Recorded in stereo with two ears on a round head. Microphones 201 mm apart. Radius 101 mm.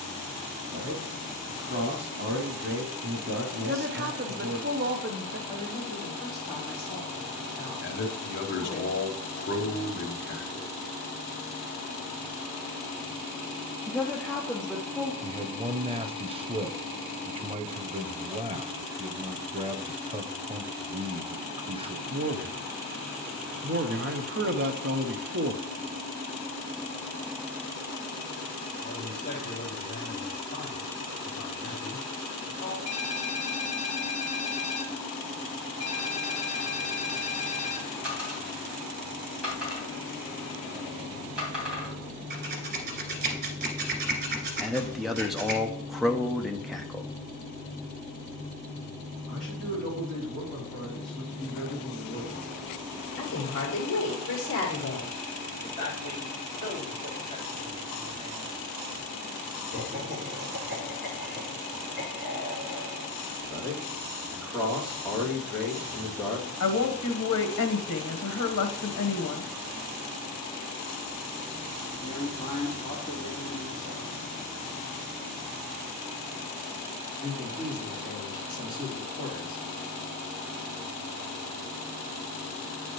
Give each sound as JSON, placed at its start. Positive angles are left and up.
{"t": 0.7, "sound": "a man speaking", "side_deg": -55, "distance_m": 1.1}
{"t": 3.6, "sound": "a woman speaking", "side_deg": -45, "distance_m": 0.9}
{"t": 5.5, "sound": "a woman speaking", "side_deg": 0, "distance_m": 4.5}
{"t": 7.8, "sound": "a man speaking", "side_deg": 50, "distance_m": 1.2}
{"t": 13.9, "sound": "a woman speaking", "side_deg": 0, "distance_m": 0.7}
{"t": 15.2, "sound": "a man speaking", "side_deg": -25, "distance_m": 0.6}
{"t": 22.1, "sound": "a man speaking", "side_deg": -45, "distance_m": 0.7}
{"t": 28.8, "sound": "a man speaking", "side_deg": 35, "distance_m": 2.5}
{"t": 32.9, "sound": "a ringtone", "side_deg": 30, "distance_m": 1.5}
{"t": 38.0, "sound": "a dropped coin", "side_deg": -5, "distance_m": 3.5}
{"t": 42.3, "sound": "scissors", "side_deg": -45, "distance_m": 1.6}
{"t": 44.6, "sound": "a man speaking", "side_deg": 0, "distance_m": 0.6}
{"t": 49.3, "sound": "a man speaking", "side_deg": 0, "distance_m": 3.5}
{"t": 53.2, "sound": "a woman speaking", "side_deg": 60, "distance_m": 2.0}
{"t": 55.6, "sound": "a man speaking", "side_deg": 15, "distance_m": 4.0}
{"t": 59.7, "sound": "laughter", "side_deg": -35, "distance_m": 4.0}
{"t": 63.5, "sound": "a man speaking", "side_deg": -5, "distance_m": 3.0}
{"t": 66.6, "sound": "a woman speaking", "side_deg": 80, "distance_m": 1.4}
{"t": 72.0, "sound": "a man speaking", "side_deg": 15, "distance_m": 3.5}
{"t": 77.2, "sound": "a man speaking", "side_deg": -5, "distance_m": 4.0}